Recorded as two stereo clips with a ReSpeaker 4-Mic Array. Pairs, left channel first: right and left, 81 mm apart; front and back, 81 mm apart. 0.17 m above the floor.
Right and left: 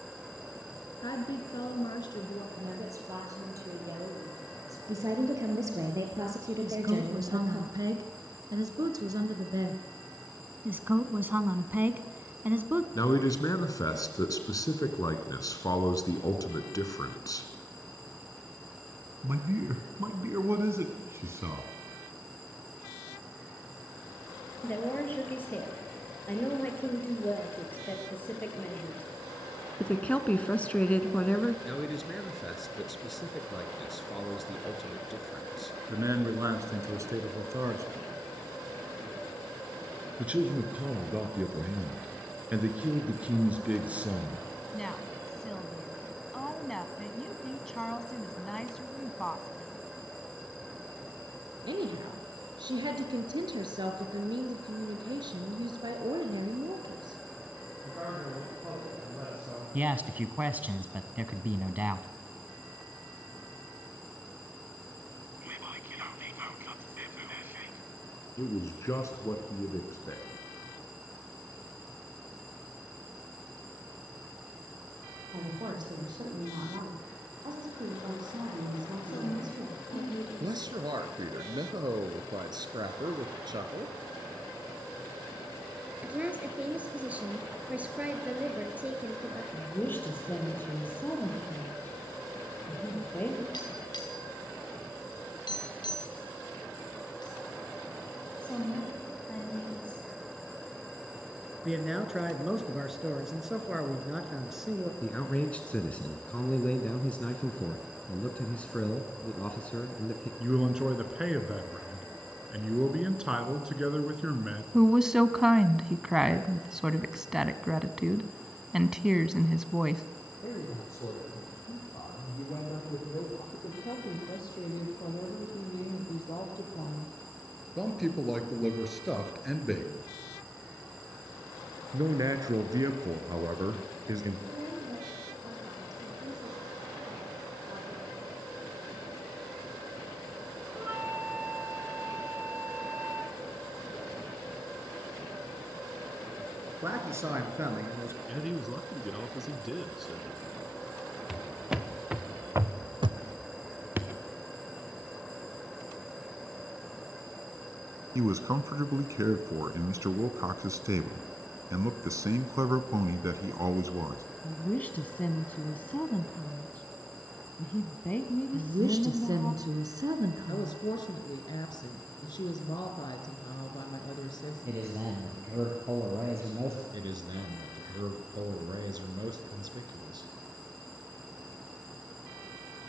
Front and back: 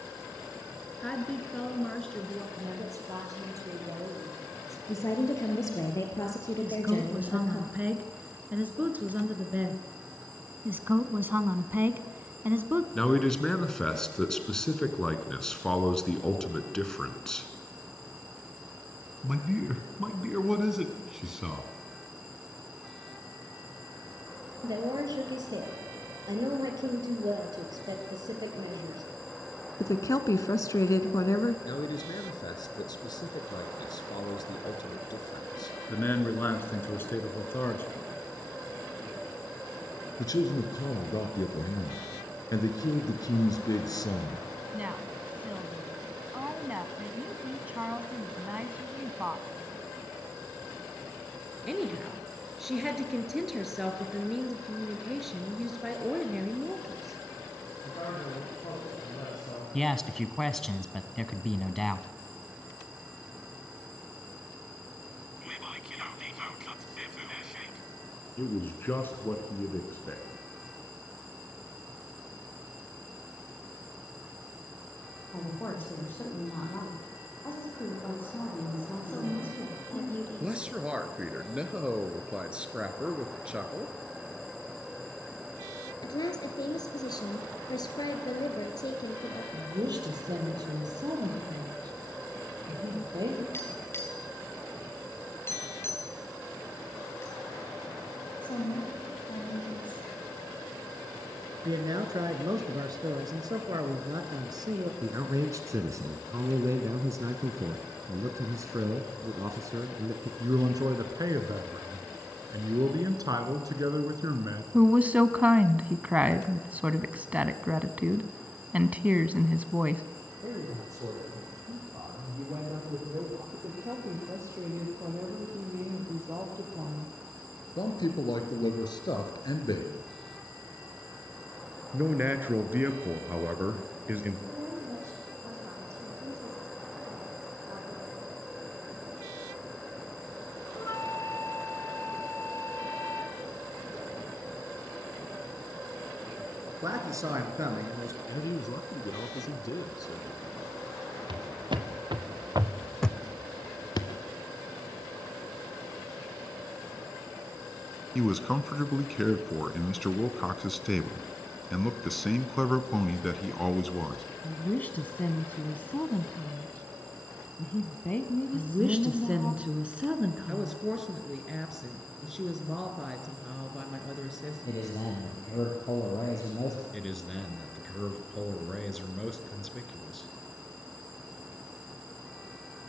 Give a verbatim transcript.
That's fashion to loyalty. Deciding to come this way, they prosecuted His their coat journey was hung on a uphill. peg, and his boots was under the bed. His coat was hung on a peg, and his boot. Now it is manifest that specific likeness follows the ultimate difference. My dear, my dear, what is it? She sobbed. The lord shook his head. I know my king too well to expect specific measures. But the Kelpie frustrated whatever. Now it is manifest that specific likeness follows the ultimate difference. The man relapsed into a state of lethargy. The children of Kama got the upper hand, and they killed the king's big son. Now, Sylvie, own up that you think Charleston is nicer than your father. Anyhow, she had to content herself with the means of communication used by ordinary mortals. The gardener looked puzzled and let himself. He asked a few questions, but there could be no doubt. It was just what he had expected. And the forest were certainly not wrong. As the proof by the snobbing in his mouth. Bless your heart, Peter. No, replied Scrapper with a chuckle. At last a famous physician prescribed the liver taken from a... I wish to send it to a seventh page. I need a favor. We have now tried most of our stores, and so far we've not found a single... The outraged citizen calmly laid down his knife and fork, and looked at his frill, the officer, and the pick. You will enjoy the pay of that ring, and you will be entitled, together with your men... Who was so kind, he cried, with a sort of ecstatic gratitude, and tears in his voice. There is that sort of thing. You wind up with no pocket. The Kelpie frustrated whatever he may have resolved upon. Some people like the liver stuffed and baked. No natural vehicle, however, is in. Blackie saw him coming and was. And he was lucky to get off as he did, said He was comfortably cared for in Mister Wilcox's stable, and looked the same clever pony that he always was. I wish to send him to a southern college, and he begged me to I wish to send him to a southern college. I was fortunately absent, and she was mollified somehow by my other assistant. It is then that the curved polar rays are most. It is then that the curved polar rays are most conspicuous.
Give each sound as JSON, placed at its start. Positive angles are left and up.
{"t": 1.0, "sound": "a woman speaking", "azimuth_deg": -80, "distance_m": 2.5}
{"t": 2.5, "sound": "a woman speaking", "azimuth_deg": 135, "distance_m": 4.5}
{"t": 4.9, "sound": "a woman speaking", "azimuth_deg": 45, "distance_m": 3.5}
{"t": 6.6, "sound": "a woman speaking", "azimuth_deg": 115, "distance_m": 2.5}
{"t": 10.7, "sound": "a woman speaking", "azimuth_deg": 140, "distance_m": 1.4}
{"t": 12.9, "sound": "a man speaking", "azimuth_deg": -80, "distance_m": 2.0}
{"t": 19.2, "sound": "a man speaking", "azimuth_deg": 100, "distance_m": 1.8}
{"t": 24.6, "sound": "a woman speaking", "azimuth_deg": -155, "distance_m": 3.5}
{"t": 29.8, "sound": "a woman speaking", "azimuth_deg": -20, "distance_m": 1.5}
{"t": 31.6, "sound": "a man speaking", "azimuth_deg": 0, "distance_m": 2.5}
{"t": 35.9, "sound": "a man speaking", "azimuth_deg": 50, "distance_m": 2.5}
{"t": 40.2, "sound": "a man speaking", "azimuth_deg": 20, "distance_m": 2.5}
{"t": 44.7, "sound": "a woman speaking", "azimuth_deg": -160, "distance_m": 1.4}
{"t": 51.7, "sound": "a woman speaking", "azimuth_deg": 95, "distance_m": 3.5}
{"t": 57.8, "sound": "a man speaking", "azimuth_deg": 25, "distance_m": 9.0}
{"t": 59.7, "sound": "a man speaking", "azimuth_deg": 75, "distance_m": 1.1}
{"t": 65.4, "sound": "whispering", "azimuth_deg": 110, "distance_m": 1.2}
{"t": 68.4, "sound": "a man speaking", "azimuth_deg": -55, "distance_m": 2.0}
{"t": 75.3, "sound": "a woman speaking", "azimuth_deg": 60, "distance_m": 9.0}
{"t": 79.0, "sound": "a woman speaking", "azimuth_deg": -70, "distance_m": 5.5}
{"t": 80.4, "sound": "a man speaking", "azimuth_deg": 105, "distance_m": 2.0}
{"t": 86.0, "sound": "a woman speaking", "azimuth_deg": 20, "distance_m": 3.5}
{"t": 89.5, "sound": "a woman speaking", "azimuth_deg": -155, "distance_m": 5.5}
{"t": 93.5, "sound": "tapping", "azimuth_deg": -60, "distance_m": 3.0}
{"t": 98.4, "sound": "a woman speaking", "azimuth_deg": -15, "distance_m": 8.5}
{"t": 101.7, "sound": "a man speaking", "azimuth_deg": 175, "distance_m": 2.5}
{"t": 105.0, "sound": "a man speaking", "azimuth_deg": -160, "distance_m": 1.4}
{"t": 110.4, "sound": "a man speaking", "azimuth_deg": 170, "distance_m": 2.5}
{"t": 114.7, "sound": "a woman speaking", "azimuth_deg": 160, "distance_m": 1.0}
{"t": 120.4, "sound": "a man speaking", "azimuth_deg": -135, "distance_m": 6.5}
{"t": 123.5, "sound": "a woman speaking", "azimuth_deg": -125, "distance_m": 6.0}
{"t": 127.8, "sound": "a man speaking", "azimuth_deg": 5, "distance_m": 3.5}
{"t": 131.9, "sound": "a man speaking", "azimuth_deg": 120, "distance_m": 2.0}
{"t": 134.5, "sound": "a woman speaking", "azimuth_deg": 125, "distance_m": 8.0}
{"t": 140.7, "sound": "a flute", "azimuth_deg": 35, "distance_m": 1.5}
{"t": 146.8, "sound": "a man speaking", "azimuth_deg": 140, "distance_m": 3.0}
{"t": 148.3, "sound": "a man speaking", "azimuth_deg": 5, "distance_m": 1.5}
{"t": 151.3, "sound": "footsteps", "azimuth_deg": 175, "distance_m": 2.5}
{"t": 158.2, "sound": "a man speaking", "azimuth_deg": 90, "distance_m": 1.3}
{"t": 164.4, "sound": "a woman speaking", "azimuth_deg": -40, "distance_m": 1.2}
{"t": 168.5, "sound": "a woman speaking", "azimuth_deg": 105, "distance_m": 2.0}
{"t": 170.5, "sound": "a woman speaking", "azimuth_deg": -100, "distance_m": 3.0}
{"t": 174.7, "sound": "a man speaking", "azimuth_deg": 35, "distance_m": 4.0}
{"t": 176.9, "sound": "a man speaking", "azimuth_deg": 85, "distance_m": 3.0}